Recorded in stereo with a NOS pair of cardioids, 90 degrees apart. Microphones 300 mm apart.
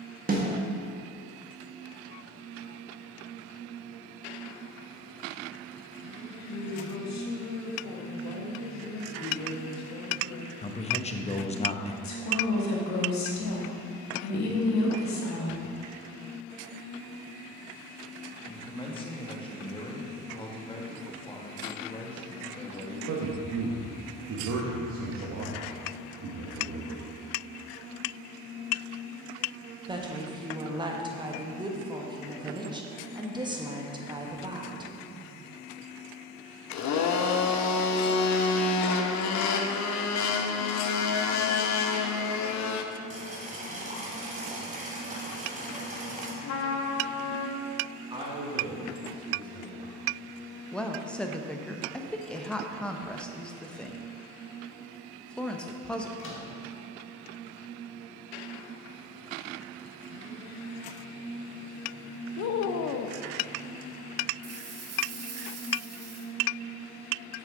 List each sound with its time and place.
0.3 s a snare drum: 30° right, 1.5 m
6.5 s a woman speaking: 65° left, 1.4 m
10.6 s a man speaking: 20° left, 0.8 m
12.0 s a woman speaking: 65° left, 1.8 m
18.4 s a man speaking: 20° left, 1.4 m
23.1 s a man speaking: 70° right, 1.1 m
29.9 s a woman speaking: 15° right, 1.2 m
36.7 s a blender: 65° left, 0.7 m
43.1 s boiling: 25° right, 1.9 m
46.4 s a trumpet: 60° left, 0.9 m
48.1 s a man speaking: 15° right, 2.5 m
50.7 s a woman speaking: 5° left, 0.6 m
56.2 s a microwave: 45° left, 1.4 m
62.4 s a woman speaking: 65° left, 0.7 m
64.4 s a rattle: 55° right, 1.1 m